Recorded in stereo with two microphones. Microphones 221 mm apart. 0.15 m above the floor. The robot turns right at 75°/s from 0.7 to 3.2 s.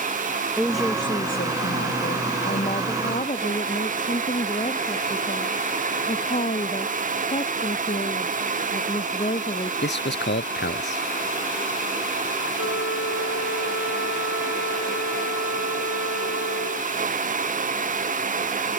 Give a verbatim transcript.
Aujourd'hui, said Canterbury, our mother probably would make something dreadful to her, a kind of touching period at Miss Rosalie. This was called Palace.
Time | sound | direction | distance
0.6 | a woman speaking | 5° right | ?
3.0 | a woman speaking | 45° left (ahead or behind) | ?
9.8 | a man speaking | 55° left (ahead or behind) | ?
12.6 | a flute | 75° left (ahead or behind) | ?